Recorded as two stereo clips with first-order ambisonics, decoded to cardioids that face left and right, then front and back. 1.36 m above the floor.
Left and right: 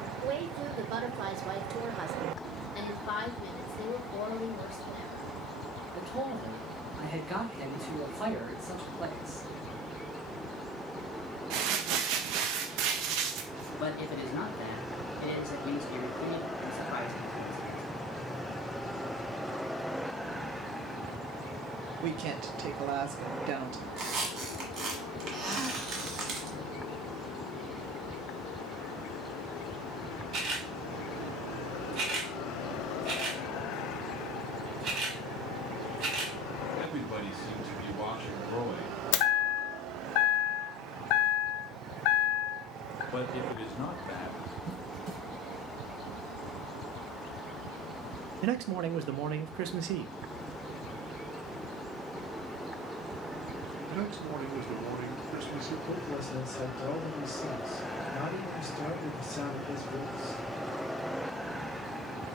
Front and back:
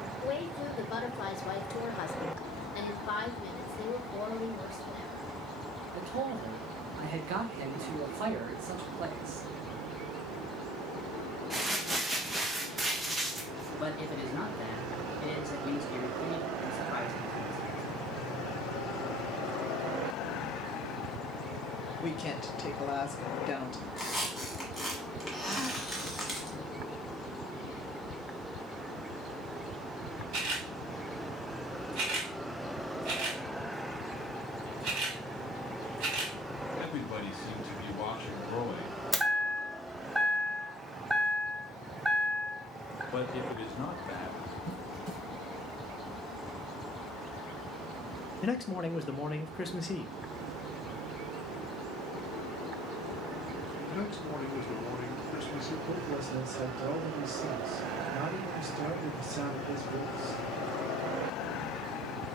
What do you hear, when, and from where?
0.2 s a woman speaking: 65° right, 1.2 m; by 5.3 s 75° left, 1.7 m
5.9 s a man speaking: 175° left, 1.3 m
11.5 s crumpling: 100° right, 0.7 m
13.8 s a man speaking: 60° left, 1.5 m
22.0 s a woman speaking: 65° right, 0.5 m
24.0 s a squeak: 90° right, 1.4 m
30.3 s a camera shutter: 140° right, 1.9 m
36.8 s a man speaking: 15° left, 0.9 m
39.1 s a chime: 95° left, 0.6 m
43.1 s a man speaking: 50° left, 0.9 m
44.7 s a squeak: 130° right, 2.0 m
48.4 s a man speaking: 75° right, 0.5 m
53.9 s a man speaking: 60° right, 0.8 m
55.9 s a man speaking: 145° left, 1.9 m